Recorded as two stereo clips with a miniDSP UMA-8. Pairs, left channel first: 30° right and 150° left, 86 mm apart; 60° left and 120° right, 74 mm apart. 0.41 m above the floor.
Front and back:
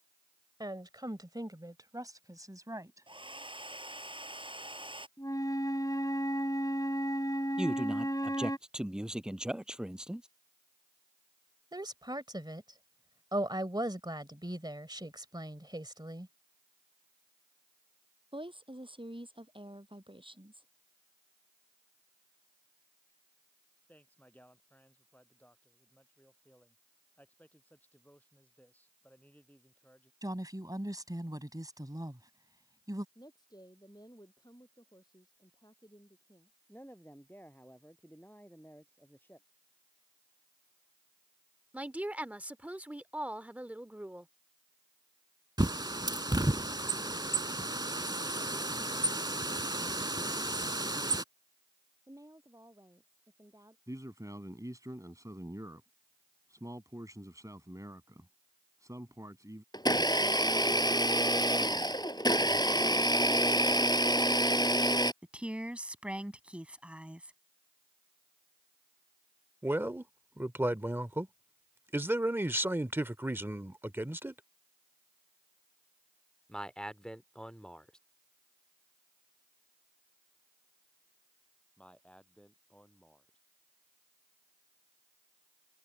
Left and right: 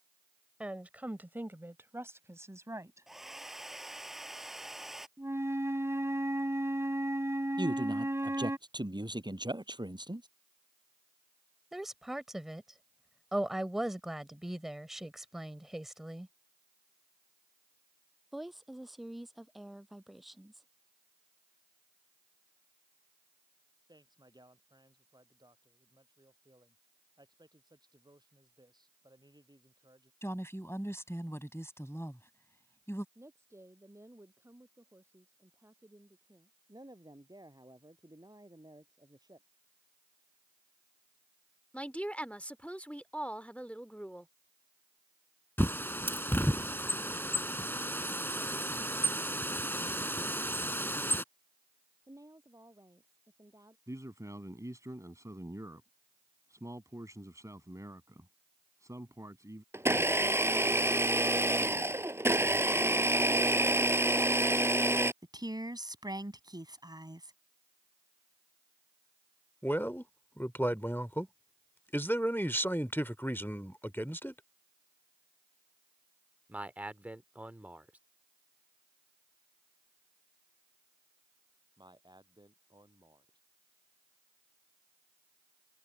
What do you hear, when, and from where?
0.6 s a woman speaking: 170° left; by 3.1 s 165° right
3.1 s a hair dryer: 155° left
5.2 s a flute: 70° right
7.6 s a man speaking: 130° right
11.7 s a woman speaking: 155° left
18.3 s a woman speaking: 150° left
23.9 s a man speaking: 100° right
30.2 s a woman speaking: 110° left
33.1 s a woman speaking: 70° right
36.7 s a man speaking: 95° right
41.7 s a woman speaking: 105° left
45.6 s a bird: 120° left
52.1 s a woman speaking: 160° right
53.9 s a man speaking: 160° right
59.7 s a blender: 65° right
65.2 s a woman speaking: 135° right
69.6 s a man speaking: 105° left
76.5 s a man speaking: 95° right
81.8 s a man speaking: 110° right